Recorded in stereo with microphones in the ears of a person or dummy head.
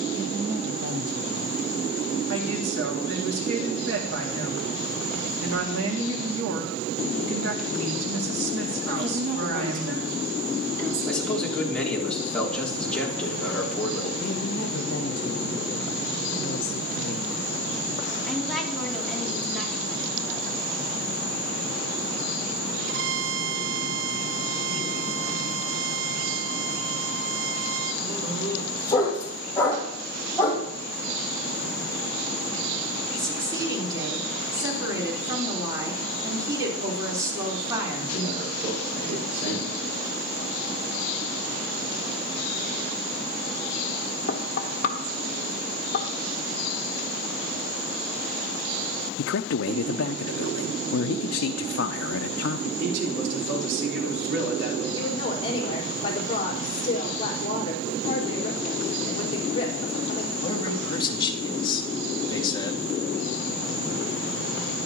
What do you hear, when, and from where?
0.1 s a woman speaking: 60° right (ahead or behind), 1.7 m; by 1.7 s 25° right (ahead or behind), 0.9 m
2.3 s a woman speaking: 65° right (ahead or behind), 2.5 m
9.0 s a woman speaking: 60° right (ahead or behind), 3 m
11.1 s a man speaking: centre (ahead or behind), 3.5 m
14.2 s a woman speaking: 65° left (ahead or behind), 0.8 m
18.3 s a woman speaking: 5° right (ahead or behind), 3 m
22.9 s a violin: 75° right (ahead or behind), 1.2 m
28.0 s a dog barking: 15° left (ahead or behind), 3.5 m
33.1 s a woman speaking: 25° right (ahead or behind), 4 m
38.0 s a man speaking: 50° right (ahead or behind), 6 m
44.3 s knocking: 50° left (ahead or behind), 1.4 m
49.2 s a man speaking: 70° left (ahead or behind), 0.6 m
52.8 s a man speaking: 80° right, 4 m
54.9 s a woman speaking: 25° left (ahead or behind), 4.5 m
60.4 s a man speaking: 20° left (ahead or behind), 2.5 m